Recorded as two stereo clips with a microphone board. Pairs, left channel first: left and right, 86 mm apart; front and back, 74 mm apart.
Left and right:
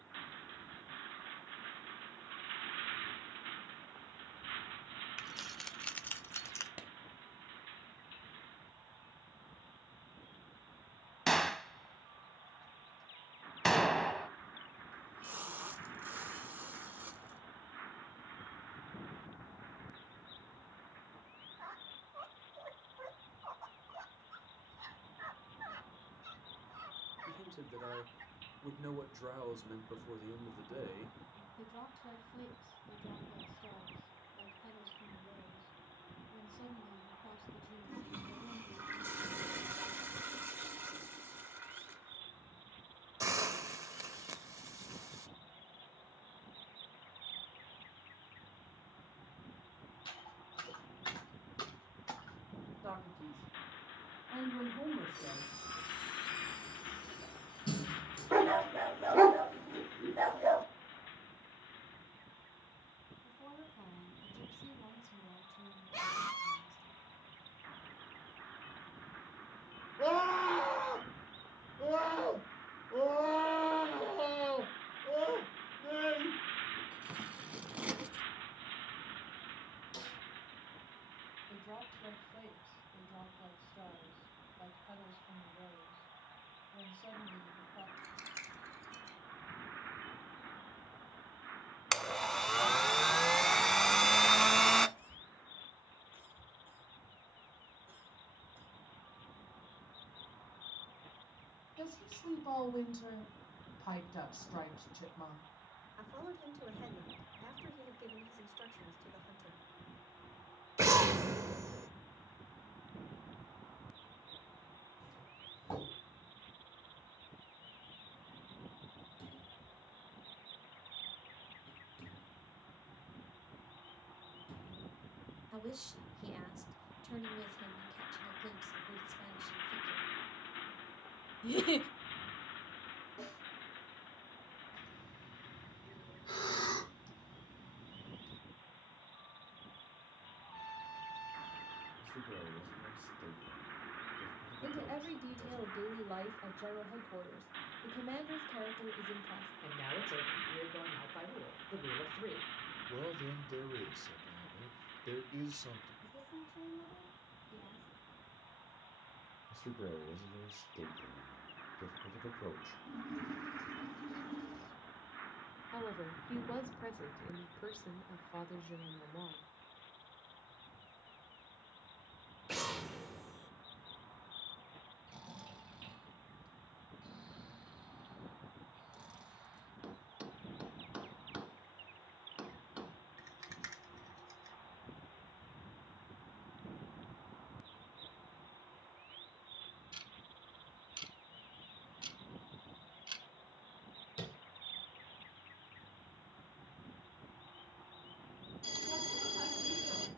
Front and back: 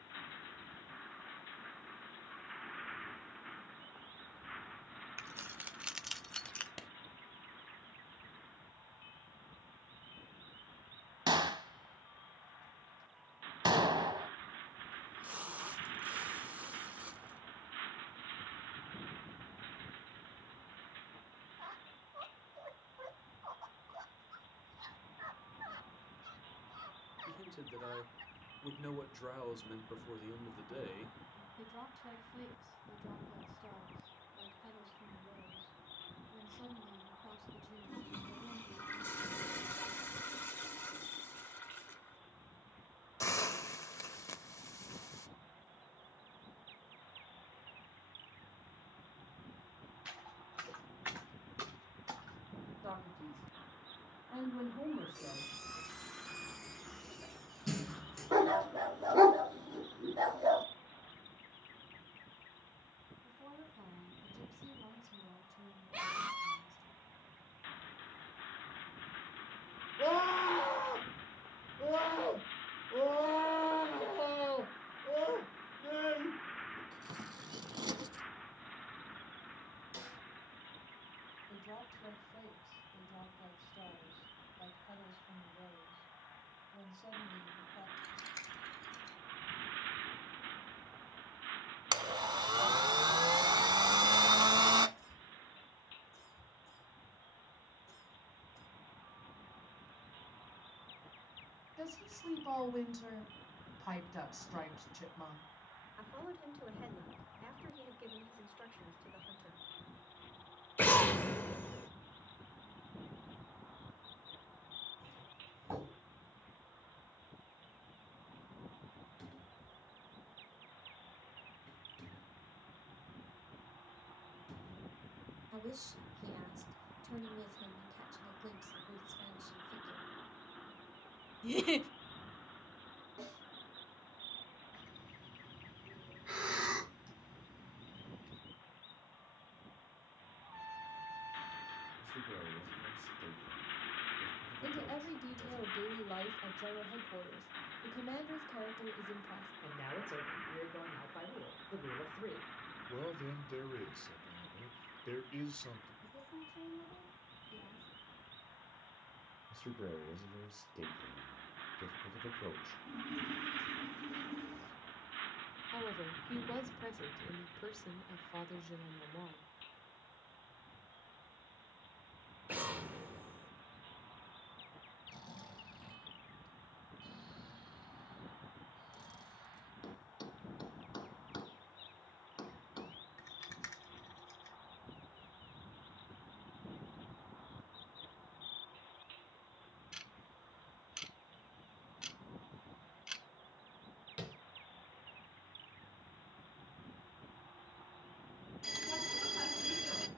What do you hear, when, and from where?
5.2 s keys jangling: 165° right, 0.8 m; by 6.7 s 60° left, 0.8 m
6.8 s a clap: 90° right, 0.6 m
11.3 s a gunshot: 175° left, 0.8 m
14.9 s a splash: 135° right, 0.6 m
21.6 s a squeak: 145° right, 0.6 m
27.3 s a man speaking: 90° right, 1.1 m
31.6 s a woman speaking: 95° left, 3 m
37.8 s a toilet flushing: 40° right, 0.8 m
43.2 s a hiss: 40° right, 0.5 m
50.0 s footsteps: 105° left, 3 m; by 52.4 s 145° left, 2 m
52.8 s a man speaking: 135° right, 2.5 m
55.1 s a squeak: 85° left, 1.1 m
58.3 s a dog barking: 150° right, 1.3 m
63.2 s a woman speaking: 145° left, 3.5 m
65.9 s a scream: 120° left, 1.9 m
70.0 s a scream: 30° left, 1.2 m
76.9 s scissors: 165° right, 1.0 m
79.9 s a snare drum: 120° left, 3.5 m
81.5 s a woman speaking: 20° left, 2 m
88.0 s a rattle: 35° right, 2.5 m
91.9 s a blender: 175° left, 0.6 m
95.0 s a cough: 30° right, 2.5 m
101.8 s a woman speaking: 90° left, 3.5 m
106.0 s a woman speaking: 120° right, 1.7 m
110.8 s an explosion: 55° right, 0.7 m
115.0 s a doorbell: 130° left, 4.5 m
119.2 s a cupboard door: 85° left, 2.5 m
125.5 s a woman speaking: 170° right, 1.7 m
131.4 s a giggle: 85° left, 0.6 m
133.2 s a snare drum: 140° left, 3 m
134.7 s breathing: 105° left, 2.5 m
140.4 s a trumpet: 130° left, 4.5 m
142.0 s a man speaking: 150° right, 1.1 m
144.6 s a woman speaking: 35° right, 1.5 m
149.6 s a man speaking: 20° left, 1.2 m
152.9 s a man speaking: 75° right, 1.1 m
156.0 s a woman speaking: 65° left, 2.5 m
159.5 s a man speaking: 80° left, 0.9 m
162.8 s a splash: 60° left, 3.5 m
165.7 s a woman speaking: 65° left, 0.8 m
172.5 s an explosion: 175° right, 0.6 m
175.1 s snoring: 15° right, 1.4 m
179.8 s a thud: 15° right, 0.8 m
183.2 s a rattle: 45° right, 2 m
189.9 s ticking: 100° right, 0.7 m
194.2 s tapping: 110° left, 3.5 m
198.6 s a bell: 95° right, 1.7 m